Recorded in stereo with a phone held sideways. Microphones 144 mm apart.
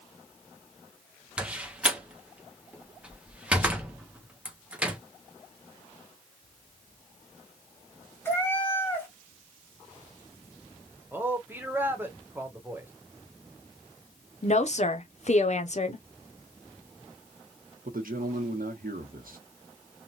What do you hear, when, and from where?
1.4 s a door slam: 10° right (ahead or behind), 0.6 m
8.2 s a cat meowing: 15° left (ahead or behind), 1.1 m
11.1 s a man speaking: 15° right (ahead or behind), 0.9 m
14.4 s a woman speaking: 55° left (ahead or behind), 0.6 m
17.9 s a man speaking: 80° right, 0.9 m